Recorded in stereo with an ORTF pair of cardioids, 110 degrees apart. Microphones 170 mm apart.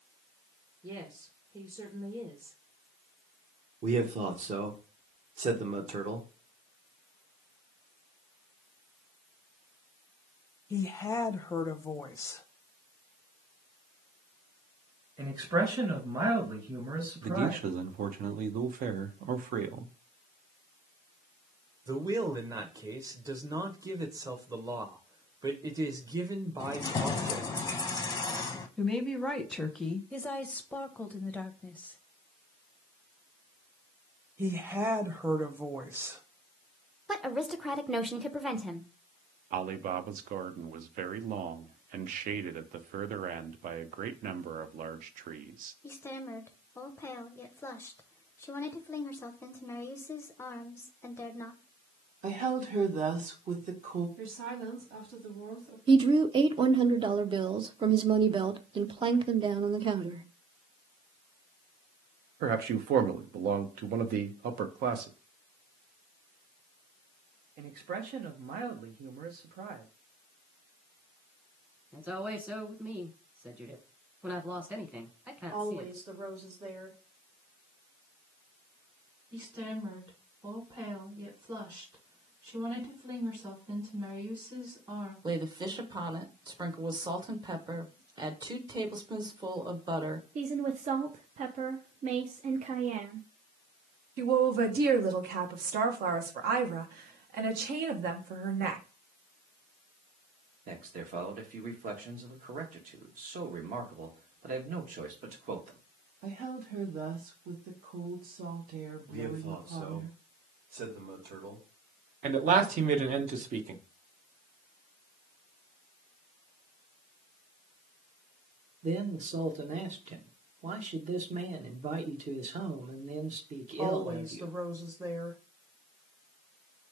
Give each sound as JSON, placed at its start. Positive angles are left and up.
{"t": 0.8, "sound": "a woman speaking", "azimuth_deg": -25, "distance_m": 1.7}
{"t": 3.8, "sound": "a man speaking", "azimuth_deg": -45, "distance_m": 1.1}
{"t": 10.7, "sound": "a woman speaking", "azimuth_deg": 15, "distance_m": 0.6}
{"t": 15.2, "sound": "a man speaking", "azimuth_deg": -25, "distance_m": 1.8}
{"t": 17.2, "sound": "a man speaking", "azimuth_deg": -55, "distance_m": 0.7}
{"t": 21.9, "sound": "a man speaking", "azimuth_deg": -20, "distance_m": 0.9}
{"t": 26.6, "sound": "keys jangling", "azimuth_deg": 20, "distance_m": 0.7}
{"t": 28.8, "sound": "a woman speaking", "azimuth_deg": 5, "distance_m": 0.8}
{"t": 30.1, "sound": "a woman speaking", "azimuth_deg": 10, "distance_m": 0.7}
{"t": 34.4, "sound": "a woman speaking", "azimuth_deg": -15, "distance_m": 0.8}
{"t": 37.1, "sound": "a woman speaking", "azimuth_deg": 0, "distance_m": 0.6}
{"t": 39.5, "sound": "a man speaking", "azimuth_deg": -55, "distance_m": 0.6}
{"t": 45.8, "sound": "a woman speaking", "azimuth_deg": 15, "distance_m": 0.6}
{"t": 52.2, "sound": "a woman speaking", "azimuth_deg": -45, "distance_m": 1.3}
{"t": 54.2, "sound": "a woman speaking", "azimuth_deg": -70, "distance_m": 2.0}
{"t": 55.9, "sound": "a woman speaking", "azimuth_deg": -30, "distance_m": 0.5}
{"t": 62.4, "sound": "a man speaking", "azimuth_deg": -65, "distance_m": 0.6}
{"t": 67.6, "sound": "a man speaking", "azimuth_deg": -65, "distance_m": 0.7}
{"t": 71.9, "sound": "a woman speaking", "azimuth_deg": -10, "distance_m": 1.1}
{"t": 75.5, "sound": "a woman speaking", "azimuth_deg": -40, "distance_m": 1.4}
{"t": 79.3, "sound": "a woman speaking", "azimuth_deg": -25, "distance_m": 1.7}
{"t": 85.2, "sound": "a woman speaking", "azimuth_deg": -25, "distance_m": 0.9}
{"t": 90.3, "sound": "a woman speaking", "azimuth_deg": -45, "distance_m": 0.5}
{"t": 94.2, "sound": "a woman speaking", "azimuth_deg": -65, "distance_m": 1.1}
{"t": 100.7, "sound": "a man speaking", "azimuth_deg": -55, "distance_m": 1.2}
{"t": 106.2, "sound": "a woman speaking", "azimuth_deg": -60, "distance_m": 0.9}
{"t": 109.1, "sound": "a man speaking", "azimuth_deg": -65, "distance_m": 1.8}
{"t": 112.2, "sound": "a man speaking", "azimuth_deg": -50, "distance_m": 0.7}
{"t": 118.8, "sound": "a man speaking", "azimuth_deg": -45, "distance_m": 1.0}
{"t": 123.8, "sound": "a woman speaking", "azimuth_deg": -20, "distance_m": 0.9}